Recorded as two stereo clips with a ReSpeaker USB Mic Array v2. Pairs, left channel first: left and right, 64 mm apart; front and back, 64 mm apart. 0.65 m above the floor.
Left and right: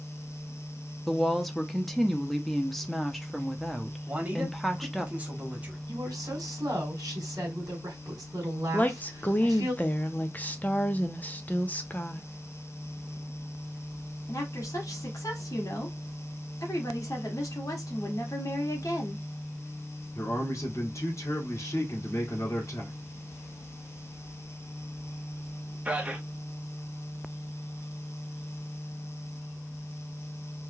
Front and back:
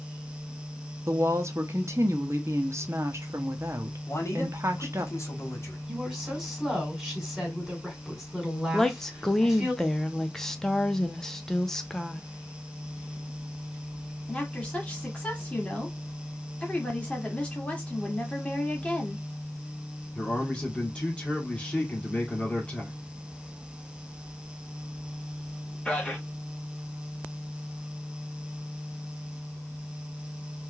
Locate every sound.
1.1 s a woman speaking: 175° left, 0.7 m
4.1 s a man speaking: 30° right, 1.6 m
5.9 s a woman speaking: 100° right, 1.6 m
8.7 s a woman speaking: 75° left, 0.5 m
14.3 s a woman speaking: 70° left, 1.4 m
20.1 s a man speaking: 70° left, 1.6 m
25.9 s a man speaking: 55° right, 1.0 m